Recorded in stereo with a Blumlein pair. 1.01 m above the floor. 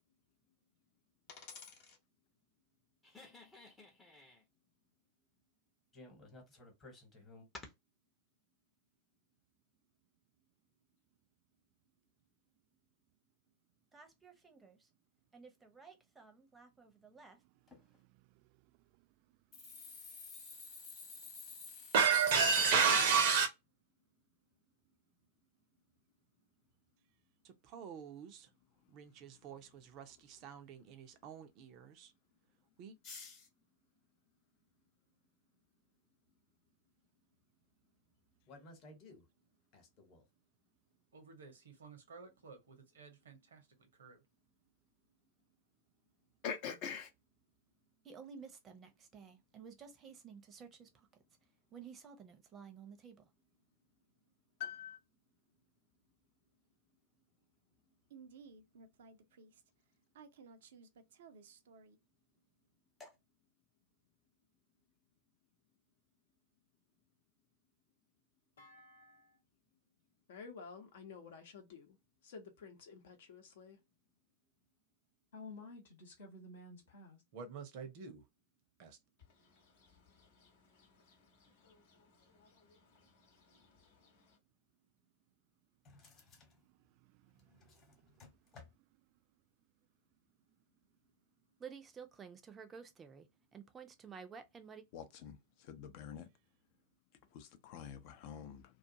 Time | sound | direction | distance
1.3 | a dropped coin | 50° left | 0.9 m
3.0 | laughter | 15° left | 0.7 m
5.9 | a man speaking | 25° left | 1.1 m
7.5 | snoring | 15° left | 0.7 m
13.9 | a woman speaking | 10° right | 0.7 m
17.7 | a drawer | 15° left | 1.0 m
19.5 | keys jangling | 30° left | 1.2 m
21.9 | breaking glass | 55° right | 0.7 m
27.4 | a woman speaking | 40° right | 0.5 m
33.0 | a hiss | 40° left | 1.1 m
38.5 | a man speaking | 40° left | 1.1 m
41.1 | a man speaking | 70° right | 0.9 m
46.4 | throat clearing | 40° left | 0.6 m
48.0 | a woman speaking | 25° right | 0.7 m
54.6 | a piano | 50° left | 0.8 m
58.1 | a woman speaking | 60° right | 0.5 m
63.0 | dripping | 15° left | 0.7 m
68.6 | a clunk | 65° left | 0.8 m
70.3 | a woman speaking | 55° left | 0.8 m
75.3 | a woman speaking | 60° left | 1.1 m
77.3 | a man speaking | 45° right | 0.7 m
79.2 | a bird | 55° left | 0.9 m
85.8 | a drawer | 30° left | 1.2 m
91.6 | a woman speaking | 20° right | 0.5 m
94.9 | a man speaking | 45° left | 0.6 m